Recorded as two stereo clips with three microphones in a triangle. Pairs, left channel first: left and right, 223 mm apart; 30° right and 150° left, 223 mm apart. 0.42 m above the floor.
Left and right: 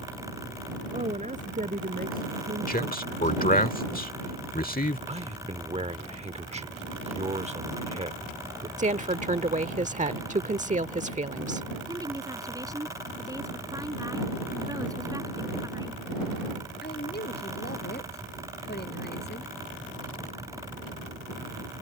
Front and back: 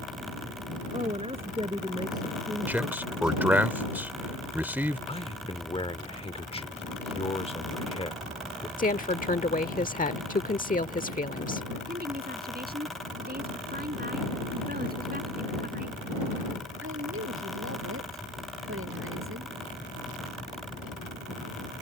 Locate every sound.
0.9 s a woman speaking: 150° right; by 3.6 s 120° right
2.7 s a man speaking: 75° left
5.1 s a man speaking: 65° right
8.8 s a woman speaking: 55° right
11.9 s a woman speaking: 165° right
16.8 s a woman speaking: 130° left